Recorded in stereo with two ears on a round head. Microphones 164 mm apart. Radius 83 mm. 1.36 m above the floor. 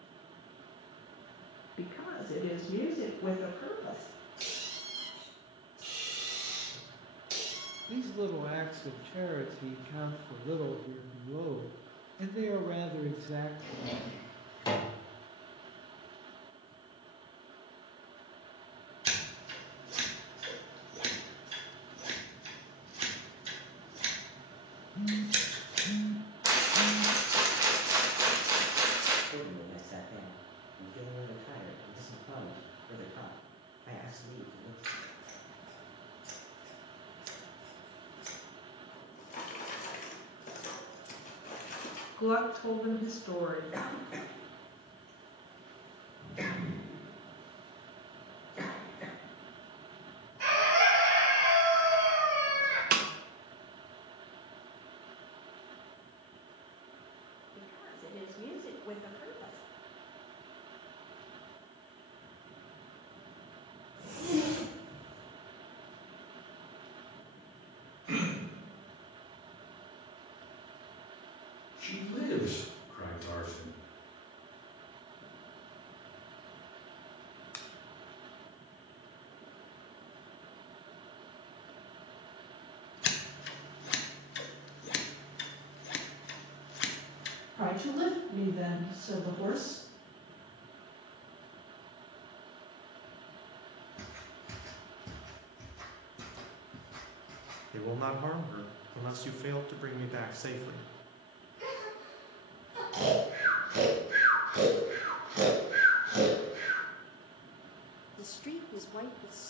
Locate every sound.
1.8 s a woman speaking: 80° left, 0.6 m; by 4.1 s 65° left (ahead or behind), 1.7 m
4.4 s a squeak: 80° right, 3 m
7.9 s a man speaking: 40° right (ahead or behind), 0.7 m
13.6 s a drawer: 25° left (ahead or behind), 1.5 m
19.1 s scissors: 35° right (ahead or behind), 1.6 m
24.9 s a phone buzzing: 50° left (ahead or behind), 0.8 m
26.4 s a rattle: 20° right (ahead or behind), 1.1 m
29.3 s a man speaking: 45° right (ahead or behind), 1.3 m
34.8 s scissors: 60° right (ahead or behind), 3.5 m
38.9 s a drawer: 45° left (ahead or behind), 1.2 m
42.2 s a woman speaking: 80° left, 1.3 m
43.7 s a cough: 5° left (ahead or behind), 1.1 m
50.4 s a bird: 65° right (ahead or behind), 3.5 m
52.9 s a snare drum: 50° right (ahead or behind), 0.6 m
57.5 s a woman speaking: 10° left (ahead or behind), 1.2 m
64.0 s a zipper: 50° right (ahead or behind), 4 m
68.1 s throat clearing: 80° right, 2.5 m
71.8 s a man speaking: 85° left, 2.5 m
77.5 s a finger snap: 10° left (ahead or behind), 0.6 m
83.0 s scissors: 65° left (ahead or behind), 0.8 m
87.6 s a woman speaking: 50° right (ahead or behind), 3 m
94.0 s footsteps: 15° right (ahead or behind), 1.3 m; by 97.6 s 25° right (ahead or behind), 3 m
97.7 s a man speaking: 70° right (ahead or behind), 0.9 m
101.6 s a gasp: 45° right (ahead or behind), 4.5 m
102.9 s snoring: 45° right (ahead or behind), 1.6 m
108.2 s a woman speaking: 45° left (ahead or behind), 0.6 m